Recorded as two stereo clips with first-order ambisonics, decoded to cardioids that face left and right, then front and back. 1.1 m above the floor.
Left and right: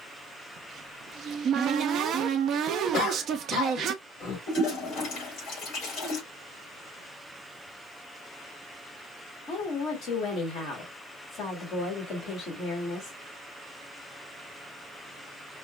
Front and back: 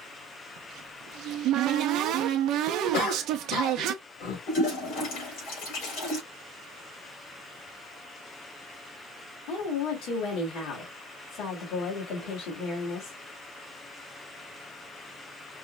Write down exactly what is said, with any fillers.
Meiner Bleistift halt. I don't want to anyhow, sighed the boy with impatient weariness.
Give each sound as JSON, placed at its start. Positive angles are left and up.
{"t": 0.6, "sound": "a cupboard door", "azimuth_deg": -140, "distance_m": 0.6}
{"t": 2.9, "sound": "a cough", "azimuth_deg": 30, "distance_m": 1.9}
{"t": 4.5, "sound": "a toilet flushing", "azimuth_deg": 35, "distance_m": 3.0}
{"t": 9.5, "sound": "a woman speaking", "azimuth_deg": 45, "distance_m": 2.0}